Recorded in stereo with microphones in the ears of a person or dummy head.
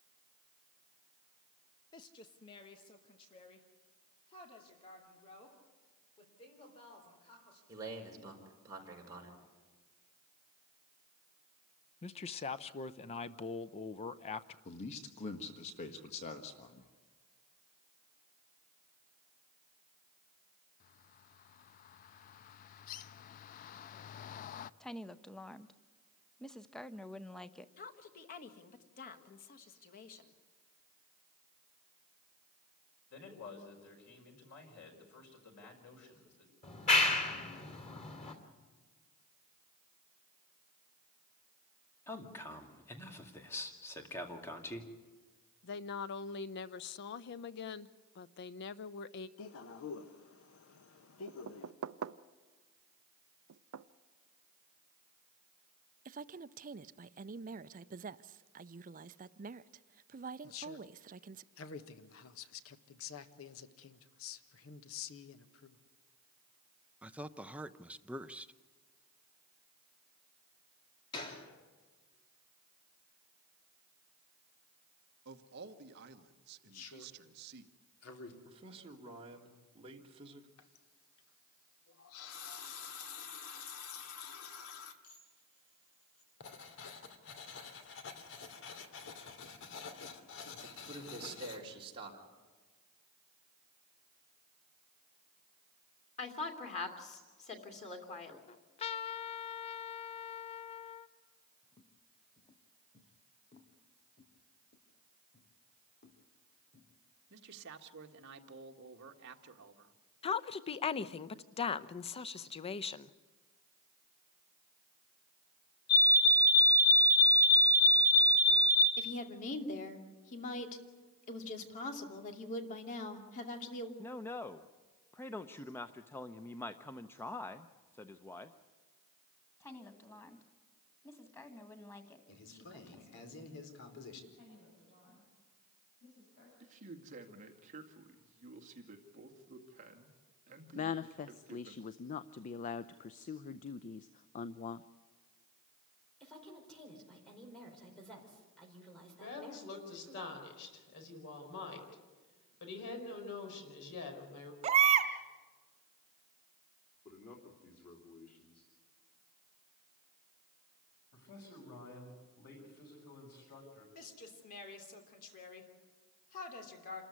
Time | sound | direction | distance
1.9 | a woman speaking | 30° left (ahead or behind) | 0.8 m
7.7 | a man speaking | 10° right (ahead or behind) | 5 m
12.0 | a man speaking | 25° left (ahead or behind) | 0.6 m
14.7 | a man speaking | 45° left (ahead or behind) | 1.5 m
20.8 | a bird | 50° left (ahead or behind) | 0.6 m
24.8 | a woman speaking | 5° right (ahead or behind) | 0.5 m
27.8 | a woman speaking | 40° left (ahead or behind) | 1.6 m
33.1 | a man speaking | 55° left (ahead or behind) | 5.5 m
36.6 | a clap | 30° left (ahead or behind) | 3 m
42.1 | a man speaking | 20° left (ahead or behind) | 2.5 m
45.6 | a woman speaking | 55° left (ahead or behind) | 0.8 m
49.4 | a man speaking | 70° left (ahead or behind) | 1.3 m
51.3 | knocking | 80° right | 0.5 m
56.0 | a woman speaking | 45° right (ahead or behind) | 0.5 m
60.4 | a man speaking | 70° left (ahead or behind) | 1.6 m
67.0 | a man speaking | centre (ahead or behind) | 0.7 m
71.1 | a gunshot | 35° left (ahead or behind) | 3.5 m
75.2 | a man speaking | 50° right (ahead or behind) | 1.2 m
76.6 | a man speaking | 80° left | 4 m
78.5 | a man speaking | 25° right (ahead or behind) | 2.5 m
80.6 | a running tap | 80° left | 2.0 m
85.0 | dishes clattering | 75° left (ahead or behind) | 8.5 m
86.4 | writing | 75° left (ahead or behind) | 2.5 m
90.6 | a man speaking | 20° right (ahead or behind) | 4 m
96.2 | a woman speaking | 30° left (ahead or behind) | 2.5 m
98.5 | a trumpet | 25° left (ahead or behind) | 0.7 m
101.6 | footsteps | 30° left (ahead or behind) | 2.5 m
107.3 | a man speaking | 55° right (ahead or behind) | 1.6 m
110.2 | a woman speaking | 25° left (ahead or behind) | 0.6 m
115.9 | a fire alarm | 60° left (ahead or behind) | 9.5 m
119.0 | a woman speaking | 50° left (ahead or behind) | 2.5 m
124.0 | a man speaking | 5° left (ahead or behind) | 0.6 m
129.6 | a woman speaking | 10° left (ahead or behind) | 2.0 m
132.3 | a man speaking | 70° left (ahead or behind) | 4.5 m
134.3 | a woman speaking | 55° left (ahead or behind) | 8.5 m
136.6 | a man speaking | 35° right (ahead or behind) | 2 m
140.8 | a woman speaking | 35° left (ahead or behind) | 0.5 m
146.2 | a woman speaking | 10° left (ahead or behind) | 5 m
149.2 | a woman speaking | 70° left (ahead or behind) | 5 m
154.6 | a baby crying | 35° right (ahead or behind) | 1.2 m
157.1 | a man speaking | 40° left (ahead or behind) | 3.5 m
161.1 | a man speaking | 55° left (ahead or behind) | 6.5 m
163.9 | a woman speaking | 55° left (ahead or behind) | 3 m